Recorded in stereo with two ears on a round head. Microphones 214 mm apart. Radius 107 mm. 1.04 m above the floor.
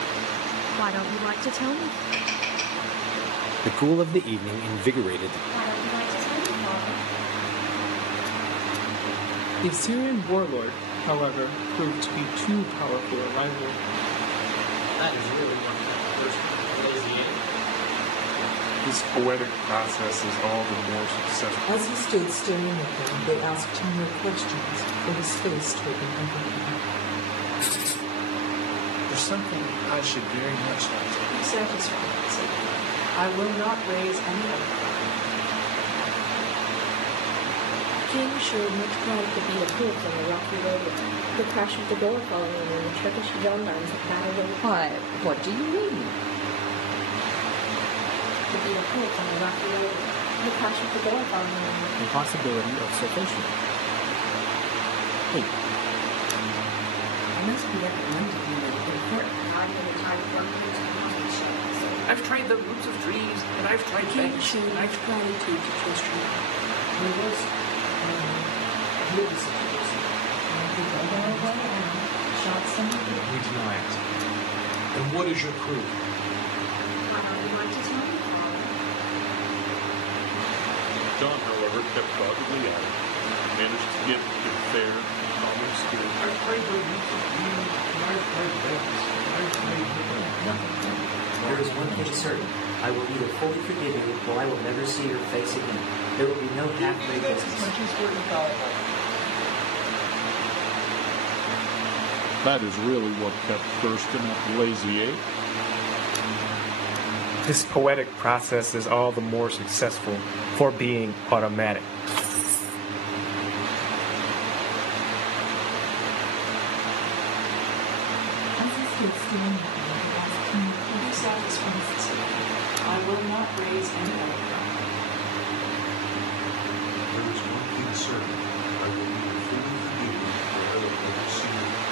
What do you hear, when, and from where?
0.8 s a woman speaking: 50° right (ahead or behind), 0.7 m
2.1 s tapping: 5° right (ahead or behind), 6 m
3.6 s a man speaking: 30° right (ahead or behind), 0.5 m
5.5 s a woman speaking: 35° left (ahead or behind), 6.5 m
9.6 s a woman speaking: 25° left (ahead or behind), 1.1 m
15.0 s a man speaking: 70° left (ahead or behind), 3.5 m
18.8 s a man speaking: centre (ahead or behind), 1.8 m
21.7 s a woman speaking: 25° left (ahead or behind), 2.5 m
27.6 s writing: 40° left (ahead or behind), 1.6 m
29.1 s a man speaking: 40° right (ahead or behind), 1.7 m
31.3 s a woman speaking: 5° right (ahead or behind), 4.5 m
38.0 s a woman speaking: 5° right (ahead or behind), 1.8 m
39.4 s a woman speaking: 35° right (ahead or behind), 4.5 m
44.6 s a woman speaking: 20° right (ahead or behind), 1.6 m
48.5 s a woman speaking: 20° left (ahead or behind), 8 m
52.0 s a man speaking: 10° right (ahead or behind), 0.7 m
57.4 s a woman speaking: 20° right (ahead or behind), 5 m
59.4 s a woman speaking: 50° left (ahead or behind), 5 m
62.1 s a man speaking: 70° right (ahead or behind), 3 m
64.0 s a woman speaking: 75° right (ahead or behind), 2.5 m
67.0 s a man speaking: 20° left (ahead or behind), 9 m
70.8 s a woman speaking: 20° right (ahead or behind), 6 m
73.3 s a man speaking: centre (ahead or behind), 3.5 m
77.1 s a woman speaking: 60° left (ahead or behind), 5.5 m
81.2 s a man speaking: 65° right (ahead or behind), 1.7 m
86.2 s a man speaking: 5° right (ahead or behind), 9 m
90.1 s a man speaking: 20° left (ahead or behind), 3.5 m
91.5 s a man speaking: 5° left (ahead or behind), 6.5 m
96.8 s a woman speaking: centre (ahead or behind), 5 m
102.4 s a man speaking: 20° right (ahead or behind), 0.5 m
107.5 s a man speaking: 5° right (ahead or behind), 0.7 m
112.1 s keys jangling: 75° right (ahead or behind), 0.6 m
118.6 s a woman speaking: 85° left, 4.5 m
121.0 s a woman speaking: 25° right (ahead or behind), 6.5 m
127.1 s a man speaking: 60° left (ahead or behind), 4.5 m